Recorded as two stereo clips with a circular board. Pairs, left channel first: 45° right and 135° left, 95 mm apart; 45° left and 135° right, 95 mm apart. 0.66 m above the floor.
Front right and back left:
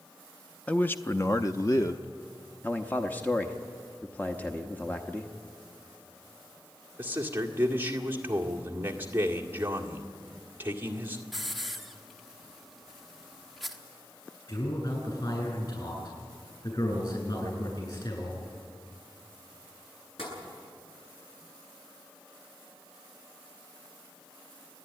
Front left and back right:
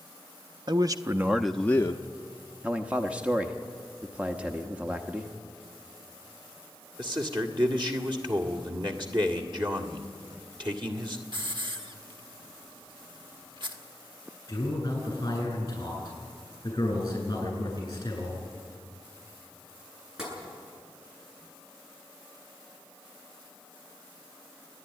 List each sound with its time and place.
0.7 s a man speaking: 115° right, 0.7 m; by 2.1 s straight ahead, 0.7 m
2.6 s a man speaking: 80° right, 1.0 m
7.0 s a man speaking: 160° right, 1.9 m
11.3 s a hiss: 135° right, 1.3 m
14.5 s a man speaking: 5° right, 9 m
20.2 s tapping: 50° right, 10 m